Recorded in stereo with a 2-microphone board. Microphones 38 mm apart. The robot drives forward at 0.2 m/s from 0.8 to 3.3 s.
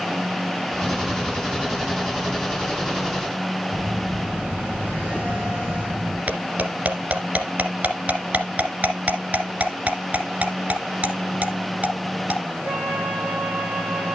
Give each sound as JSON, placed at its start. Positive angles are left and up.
{"t": 3.7, "sound": "a phone buzzing", "side_deg": -45, "distance_m": 4.5}
{"t": 6.3, "sound": "cutlery clinking", "side_deg": -45, "distance_m": 1.7}
{"t": 12.6, "sound": "a flute", "side_deg": -30, "distance_m": 6.0}